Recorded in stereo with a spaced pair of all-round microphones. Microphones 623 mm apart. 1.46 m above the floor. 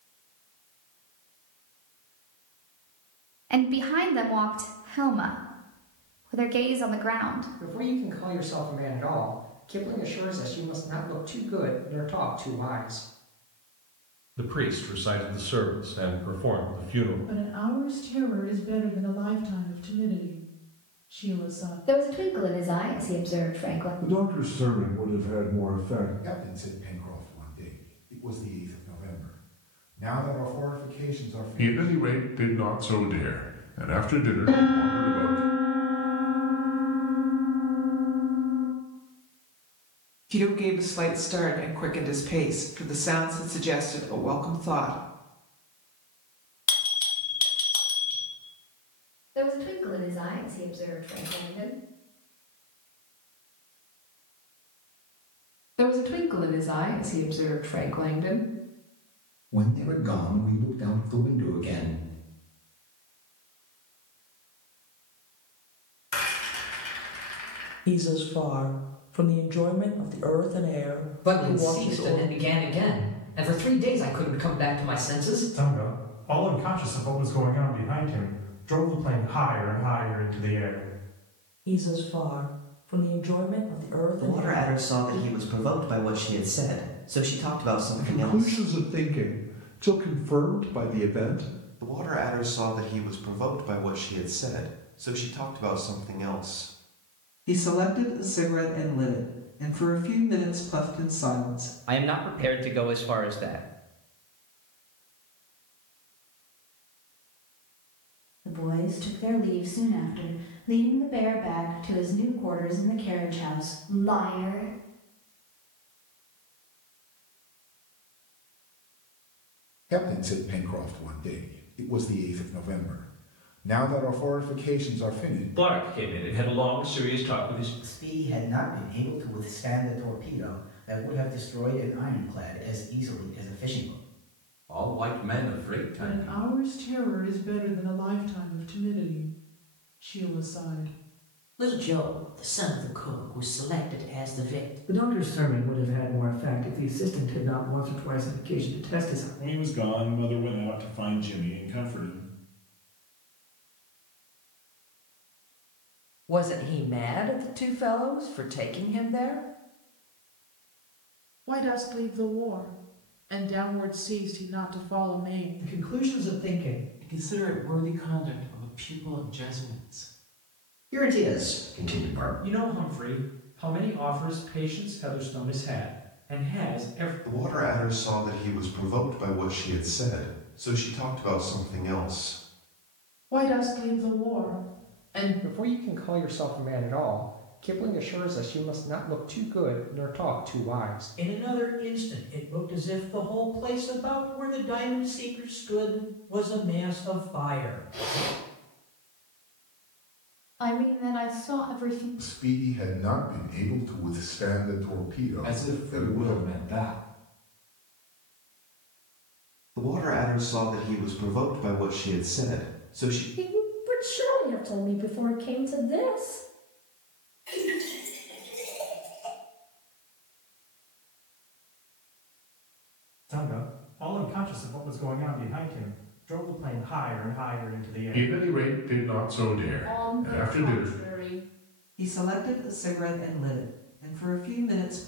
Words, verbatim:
And behind them walked Helma, with her gaze on the ground. Before you can call yourself a man at all, Kipling assures us you must not look too good nor talk too wise. The priest recited the service and performed the funeral. But an hour's terror is better than a lifetime of timidity, Sheila sighed. There was a twinkle in his eye as he observed Franklin. The doctor's sermon would have had more effect. Captain said Pencroft one day. It was the eighth of November. Now that our fortifications are finished... He at any rate did not so dare, and after dinner he wandered about. Peter gave a slight start and quickened his pace, for the sounds had suggested a welcome thought. There was a twinkle in his eye as he observed Franklin. There was a twinkle in his eye as he observed Frank Langdon. When they were gone, we looked out of the window again. He's as far from the enjoyment of the earth and air. Violence ceased and then began again, and for three days I couldn't come back to my senses. Tonga, all unconscious of what was going on behind him, drove the plane higher and higher into the air. He's as far from the enjoyment of the earth and air. The Water Adder saw that he was provoked by what she had said, so she talked about something else. Conclusions of thinking, till confirmed by the event. The Water Adder saw that he was provoked by what she had said, so she talked about something else. He selected a cigarette and lit it, and for a few minutes puffed in silence. I am not prepared to go as far as that. The boys took their leave soon after, leading the bear back to his new quarters in the carriage house. Liar! Captain said Pencroft one day. It was the eighth of November. Now that our fortifications are finished... Clark came in and had a long, serious talk with his... The Speedy had not been able to withstand the torpedo that would have destroyed an ironclad as easily as a fishing boat. All white men afraid time. An hour's terror is better than a lifetime of timidity, Sheila sighed. Little Joe, the son of the cook, was selected as the victim. The doctor's sermon would have had more effect if the assistant had not once or twice on occasion to test his... When he was gone, Mother went out to find Jimmy and comfort him. Wasn't he mad at the two fellows for taking him there? Why dost leave the war? And downward ceased he not to follow me. The conclusions of thinking. And consider it worthy conduct of a pupil of Jesuits. Here it is, continued Bart. You know, Humphrey, how many offers Patience Heatherstone has had, and has every... The Water Adder saw that he was provoked by what she had said, so she talked about something else. Why dost leave the war? And before you can call yourself a man at all, Kipling assures us you must not look too good nor talk too wise. In another instant, it looked as if the whole place about where the diamond seeker stood was a mass of fire. I mean that I saw everything. Speedy had not been able to withstand the torpedo. As if free will meant that. The Water Adder saw that he was provoked by what she had said, so she... He would surely have told me before it came to this. Tonga, all unconscious of what was going on behind him, drove the plane higher and higher into the air. He at any rate did not so dare. On the and after dinner, he selected a cigarette and lit it, and for a few minutes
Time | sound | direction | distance
3.5 | a woman speaking | 50° right (ahead or behind) | 0.5 m
7.6 | a man speaking | 20° right (ahead or behind) | 1.1 m
14.4 | a man speaking | 25° right (ahead or behind) | 0.7 m
17.3 | a woman speaking | 5° left (ahead or behind) | 1.3 m
21.9 | a woman speaking | 10° left (ahead or behind) | 1.0 m
24.0 | a man speaking | 5° right (ahead or behind) | 0.9 m
26.2 | a man speaking | 60° left (ahead or behind) | 1.6 m
31.6 | a man speaking | 55° left (ahead or behind) | 0.7 m
34.5 | a piano | 70° left (ahead or behind) | 1.2 m
40.3 | a woman speaking | centre (ahead or behind) | 0.9 m
46.7 | a bell | 50° left (ahead or behind) | 0.6 m
49.4 | a woman speaking | 65° left (ahead or behind) | 1.3 m
51.1 | crushing | 75° left (ahead or behind) | 1.8 m
55.8 | a woman speaking | 35° left (ahead or behind) | 0.9 m
59.5 | a man speaking | 70° left (ahead or behind) | 1.3 m
66.1 | a rattle | 45° left (ahead or behind) | 1.1 m
67.9 | a woman speaking | 60° left (ahead or behind) | 0.7 m
71.2 | a man speaking | 80° left | 1.6 m
75.5 | a man speaking | 60° left (ahead or behind) | 1.7 m
81.7 | a woman speaking | 40° left (ahead or behind) | 0.9 m
84.2 | a man speaking | 55° right (ahead or behind) | 0.7 m
88.0 | a man speaking | 5° right (ahead or behind) | 0.8 m
91.8 | a man speaking | 50° right (ahead or behind) | 0.6 m
97.5 | a woman speaking | 35° left (ahead or behind) | 0.6 m
101.9 | a man speaking | 70° right (ahead or behind) | 0.6 m
108.5 | a woman speaking | 65° left (ahead or behind) | 1.2 m
113.9 | a woman speaking | 60° left (ahead or behind) | 1.8 m
119.9 | a man speaking | 85° left | 0.8 m
125.6 | a man speaking | 90° left | 1.4 m
127.8 | a man speaking | 45° left (ahead or behind) | 1.5 m
134.7 | a man speaking | 45° right (ahead or behind) | 0.9 m
136.0 | a woman speaking | 50° left (ahead or behind) | 1.1 m
141.6 | a woman speaking | 35° left (ahead or behind) | 1.1 m
144.9 | a man speaking | 20° left (ahead or behind) | 1.2 m
149.4 | a man speaking | 15° left (ahead or behind) | 0.9 m
156.3 | a woman speaking | 55° left (ahead or behind) | 0.5 m
161.5 | a woman speaking | 25° right (ahead or behind) | 0.5 m
165.6 | a man speaking | 70° left (ahead or behind) | 1.9 m
167.0 | a woman speaking | 45° right (ahead or behind) | 1.1 m
170.9 | a man speaking | 25° right (ahead or behind) | 1.3 m
172.4 | a man speaking | 70° right (ahead or behind) | 1.2 m
177.2 | a man speaking | 60° left (ahead or behind) | 1.2 m
183.3 | a woman speaking | 70° left (ahead or behind) | 1.8 m
185.4 | a man speaking | 60° right (ahead or behind) | 0.5 m
191.2 | a man speaking | 65° left (ahead or behind) | 1.8 m
197.9 | a zipper | 55° left (ahead or behind) | 1.4 m
200.6 | a woman speaking | 55° left (ahead or behind) | 0.8 m
202.2 | a man speaking | 75° left (ahead or behind) | 1.1 m
205.4 | a man speaking | 60° left (ahead or behind) | 1.3 m
209.8 | a man speaking | 40° right (ahead or behind) | 0.9 m
213.4 | a woman speaking | 15° left (ahead or behind) | 0.8 m
217.5 | a splash | 55° left (ahead or behind) | 1.5 m
223.3 | a man speaking | 10° right (ahead or behind) | 1.4 m
228.1 | a man speaking | 75° left (ahead or behind) | 1.4 m
229.8 | a woman speaking | 75° left (ahead or behind) | 1.3 m
232.0 | a woman speaking | 40° left (ahead or behind) | 1.6 m